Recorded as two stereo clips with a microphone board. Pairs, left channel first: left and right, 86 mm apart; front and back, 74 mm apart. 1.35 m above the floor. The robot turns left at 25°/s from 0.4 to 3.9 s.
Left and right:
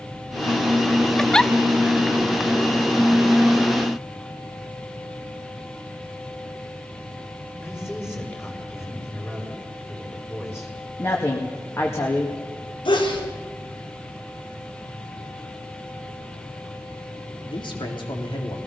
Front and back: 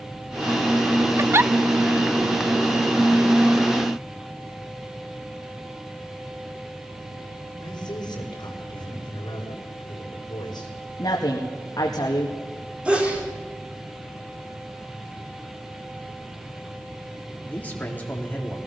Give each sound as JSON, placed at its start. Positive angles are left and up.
{"t": 1.2, "sound": "a giggle", "azimuth_deg": 170, "distance_m": 0.5}
{"t": 7.6, "sound": "a man speaking", "azimuth_deg": 20, "distance_m": 5.0}
{"t": 11.0, "sound": "a woman speaking", "azimuth_deg": 30, "distance_m": 2.0}
{"t": 12.8, "sound": "a sneeze", "azimuth_deg": 105, "distance_m": 4.5}
{"t": 17.4, "sound": "a man speaking", "azimuth_deg": 70, "distance_m": 3.5}